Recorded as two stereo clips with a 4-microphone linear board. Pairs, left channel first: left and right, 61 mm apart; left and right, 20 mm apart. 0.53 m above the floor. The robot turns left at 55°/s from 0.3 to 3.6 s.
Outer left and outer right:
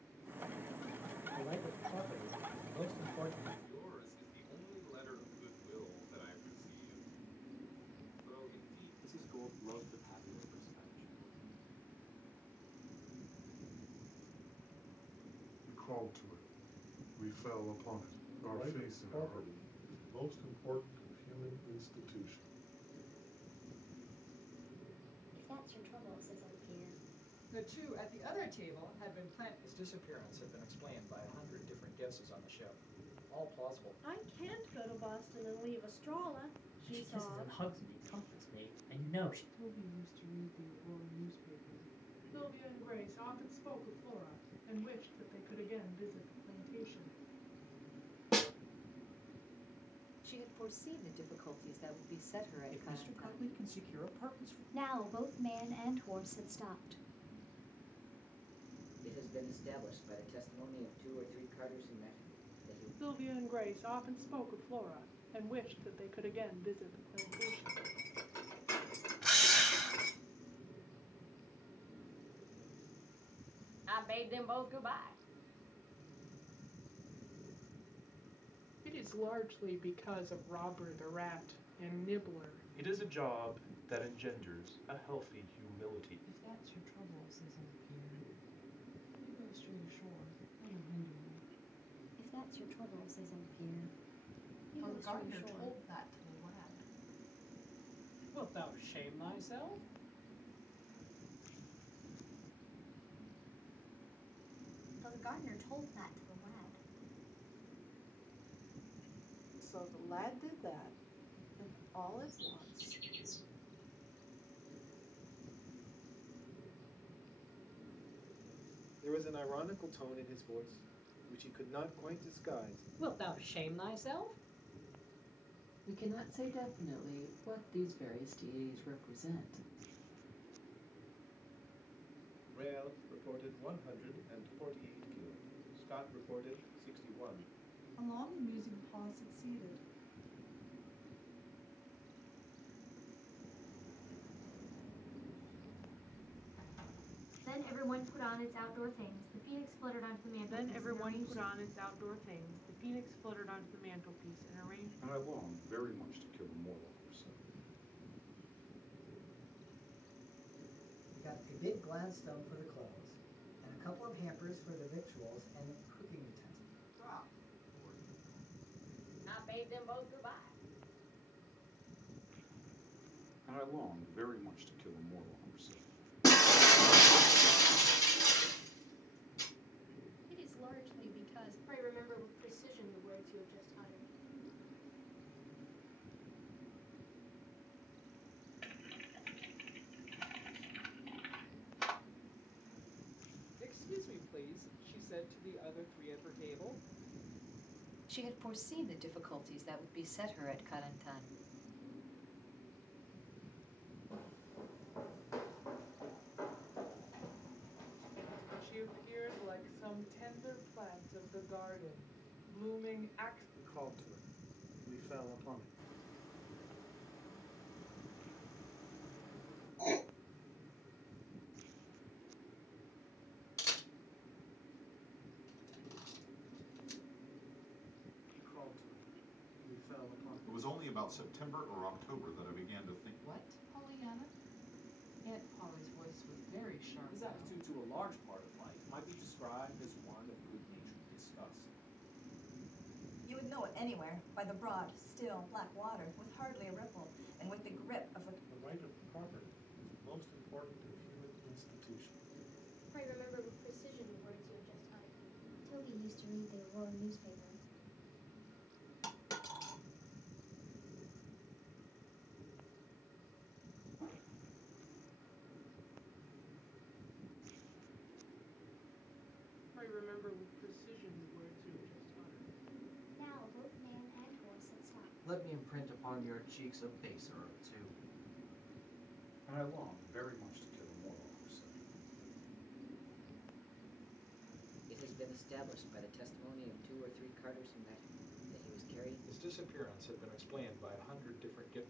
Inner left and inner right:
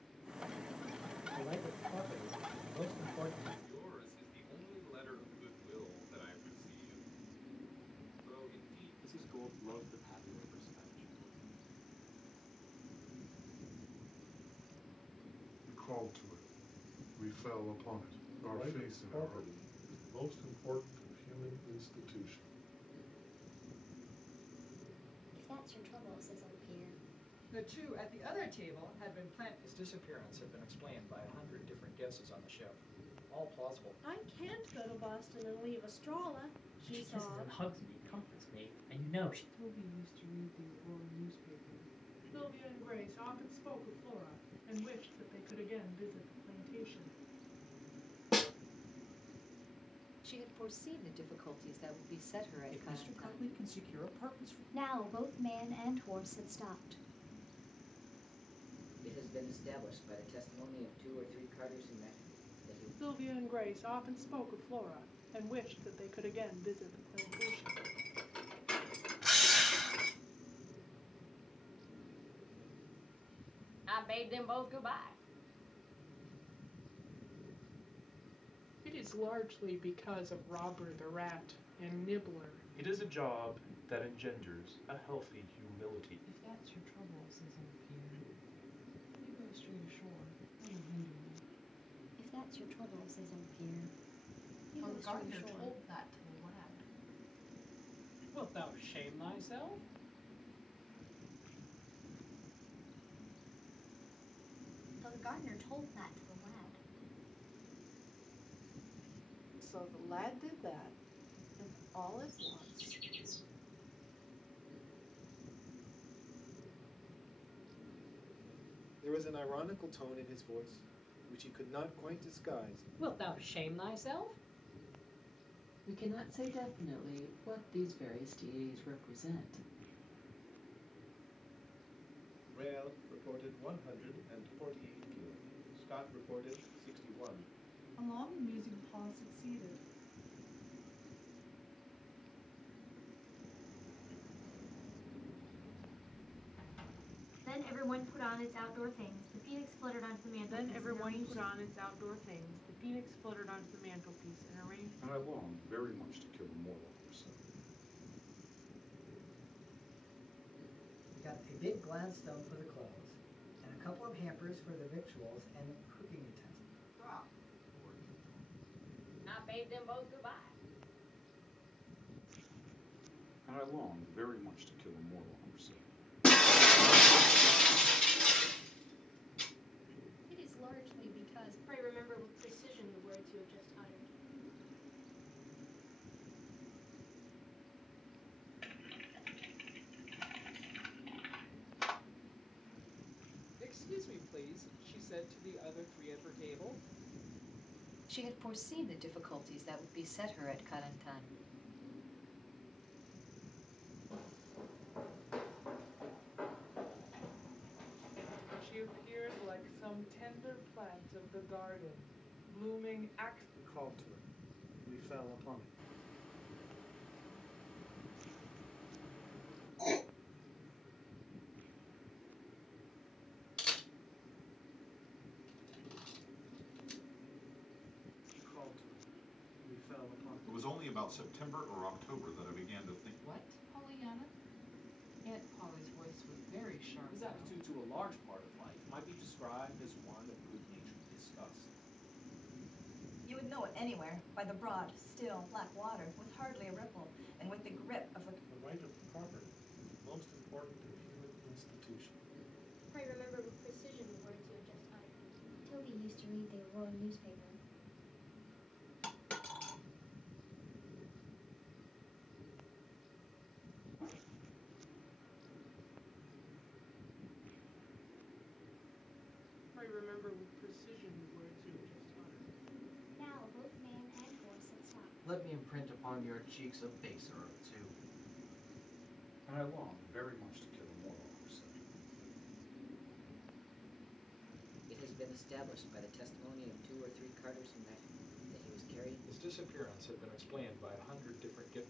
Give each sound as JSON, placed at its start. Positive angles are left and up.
{"t": 1.3, "sound": "a man speaking", "azimuth_deg": 110, "distance_m": 1.2}
{"t": 3.6, "sound": "a man speaking", "side_deg": 65, "distance_m": 4.0}
{"t": 9.0, "sound": "a man speaking", "side_deg": 55, "distance_m": 3.5}
{"t": 15.7, "sound": "a man speaking", "side_deg": 60, "distance_m": 2.0}
{"t": 18.4, "sound": "a man speaking", "side_deg": 50, "distance_m": 2.0}
{"t": 25.4, "sound": "a woman speaking", "side_deg": -30, "distance_m": 1.2}
{"t": 27.5, "sound": "a woman speaking", "side_deg": 75, "distance_m": 3.0}
{"t": 29.6, "sound": "a man speaking", "side_deg": 55, "distance_m": 2.5}
{"t": 34.0, "sound": "a woman speaking", "side_deg": 20, "distance_m": 1.0}
{"t": 36.9, "sound": "a man speaking", "side_deg": 60, "distance_m": 3.0}
{"t": 39.5, "sound": "a woman speaking", "side_deg": 65, "distance_m": 3.5}
{"t": 42.3, "sound": "a woman speaking", "side_deg": 70, "distance_m": 4.0}
{"t": 48.3, "sound": "a snare drum", "side_deg": 5, "distance_m": 0.8}
{"t": 50.2, "sound": "a woman speaking", "side_deg": 35, "distance_m": 0.9}
{"t": 52.7, "sound": "a man speaking", "side_deg": -15, "distance_m": 1.1}
{"t": 54.7, "sound": "a woman speaking", "side_deg": 5, "distance_m": 1.0}
{"t": 59.0, "sound": "a man speaking", "side_deg": 25, "distance_m": 1.6}
{"t": 63.0, "sound": "a woman speaking", "side_deg": -20, "distance_m": 0.8}
{"t": 67.2, "sound": "cutlery clinking", "side_deg": 50, "distance_m": 2.5}
{"t": 69.2, "sound": "a drill", "side_deg": 10, "distance_m": 1.0}
{"t": 73.9, "sound": "a woman speaking", "side_deg": -30, "distance_m": 0.9}
{"t": 78.8, "sound": "a woman speaking", "side_deg": 25, "distance_m": 1.1}
{"t": 82.8, "sound": "a woman speaking", "side_deg": 0, "distance_m": 1.3}
{"t": 86.3, "sound": "a woman speaking", "side_deg": 65, "distance_m": 3.5}
{"t": 92.2, "sound": "a woman speaking", "side_deg": 40, "distance_m": 0.8}
{"t": 94.8, "sound": "a woman speaking", "side_deg": 50, "distance_m": 2.5}
{"t": 98.3, "sound": "a man speaking", "side_deg": 65, "distance_m": 2.5}
{"t": 105.0, "sound": "a woman speaking", "side_deg": 45, "distance_m": 1.7}
{"t": 109.6, "sound": "a woman speaking", "side_deg": 50, "distance_m": 1.1}
{"t": 112.3, "sound": "a bird", "side_deg": 65, "distance_m": 2.5}
{"t": 119.0, "sound": "a man speaking", "side_deg": 20, "distance_m": 1.0}
{"t": 123.0, "sound": "a man speaking", "side_deg": 15, "distance_m": 1.3}
{"t": 125.9, "sound": "a woman speaking", "side_deg": 25, "distance_m": 1.3}
{"t": 132.5, "sound": "a man speaking", "side_deg": -5, "distance_m": 1.2}
{"t": 138.0, "sound": "a woman speaking", "side_deg": 60, "distance_m": 2.5}
{"t": 143.3, "sound": "a sliding door", "side_deg": 65, "distance_m": 4.0}
{"t": 147.4, "sound": "a woman speaking", "side_deg": 65, "distance_m": 3.5}
{"t": 150.5, "sound": "a woman speaking", "side_deg": 5, "distance_m": 0.8}
{"t": 155.0, "sound": "a man speaking", "side_deg": 15, "distance_m": 1.1}
{"t": 161.2, "sound": "a man speaking", "side_deg": 70, "distance_m": 4.0}
{"t": 167.0, "sound": "a man speaking", "side_deg": 55, "distance_m": 1.9}
{"t": 169.3, "sound": "a woman speaking", "side_deg": 50, "distance_m": 2.0}
{"t": 173.5, "sound": "a man speaking", "side_deg": 0, "distance_m": 0.8}
{"t": 176.2, "sound": "breaking glass", "side_deg": 70, "distance_m": 1.7}
{"t": 180.3, "sound": "a woman speaking", "side_deg": 0, "distance_m": 1.5}
{"t": 181.7, "sound": "a woman speaking", "side_deg": 55, "distance_m": 3.0}
{"t": 188.6, "sound": "typing on a keyboard", "side_deg": 5, "distance_m": 0.9}
{"t": 193.6, "sound": "a woman speaking", "side_deg": 25, "distance_m": 0.8}
{"t": 198.1, "sound": "a woman speaking", "side_deg": -5, "distance_m": 1.1}
{"t": 204.1, "sound": "footsteps", "side_deg": 30, "distance_m": 0.9}
{"t": 208.6, "sound": "a woman speaking", "side_deg": 45, "distance_m": 2.0}
{"t": 213.6, "sound": "a man speaking", "side_deg": 10, "distance_m": 1.3}
{"t": 215.8, "sound": "a hiss", "side_deg": 80, "distance_m": 1.5}
{"t": 219.8, "sound": "writing", "side_deg": 25, "distance_m": 0.8}
{"t": 223.6, "sound": "a camera shutter", "side_deg": 55, "distance_m": 2.0}
{"t": 228.3, "sound": "a man speaking", "side_deg": 55, "distance_m": 3.5}
{"t": 230.5, "sound": "a man speaking", "side_deg": 70, "distance_m": 2.0}
{"t": 233.2, "sound": "a woman speaking", "side_deg": 70, "distance_m": 2.0}
{"t": 237.1, "sound": "a man speaking", "side_deg": 55, "distance_m": 1.1}
{"t": 243.3, "sound": "a woman speaking", "side_deg": 55, "distance_m": 1.8}
{"t": 248.5, "sound": "a man speaking", "side_deg": 30, "distance_m": 1.5}
{"t": 252.9, "sound": "a woman speaking", "side_deg": 60, "distance_m": 2.5}
{"t": 255.7, "sound": "a woman speaking", "side_deg": 65, "distance_m": 2.0}
{"t": 259.0, "sound": "a dropped coin", "side_deg": 85, "distance_m": 1.8}
{"t": 264.0, "sound": "a whoosh", "side_deg": 65, "distance_m": 2.5}
{"t": 269.8, "sound": "a woman speaking", "side_deg": 15, "distance_m": 1.0}
{"t": 273.2, "sound": "a woman speaking", "side_deg": 65, "distance_m": 4.0}
{"t": 275.2, "sound": "a man speaking", "side_deg": 70, "distance_m": 3.0}
{"t": 279.5, "sound": "a man speaking", "side_deg": 45, "distance_m": 2.0}
{"t": 284.9, "sound": "a man speaking", "side_deg": 20, "distance_m": 1.5}
{"t": 289.3, "sound": "a man speaking", "side_deg": 0, "distance_m": 1.1}